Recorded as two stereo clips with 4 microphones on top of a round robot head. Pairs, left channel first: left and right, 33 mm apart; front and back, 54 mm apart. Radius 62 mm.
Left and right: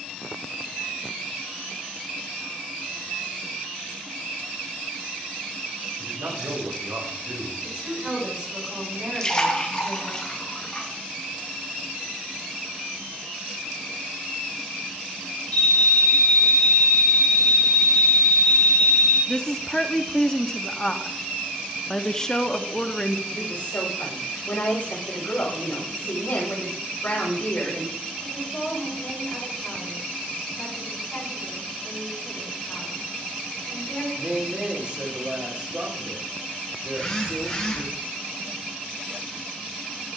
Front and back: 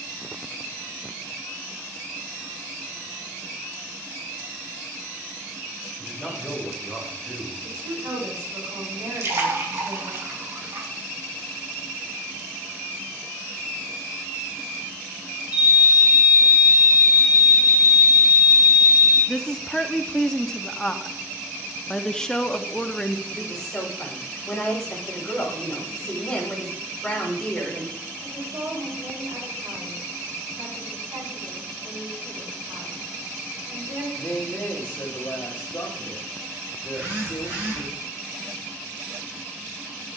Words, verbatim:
You did not know what we ought to do. The two elders were called Merigold and Gilbert. This is partly pleasing to the eye, by the show of order and... It was so funny. When I expected a girl, you know, see him with his brown beard and... And the soul has many other powers, such as the sensitive and intuitive powers. And there... Nay, nay, said the lad, stop there. There are still two.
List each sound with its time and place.
6.0 s a man speaking: 100° right, 2 m
7.6 s a woman speaking: 150° right, 4.5 m
9.2 s a splash: 150° left, 1.9 m
15.5 s an alarm: 135° left, 2.5 m
19.3 s a woman speaking: 55° left, 0.6 m
23.3 s a woman speaking: 80° left, 2.5 m
28.2 s a woman speaking: 150° left, 4 m
34.1 s a man speaking: 55° right, 2 m
36.9 s a phone buzzing: 155° left, 2.5 m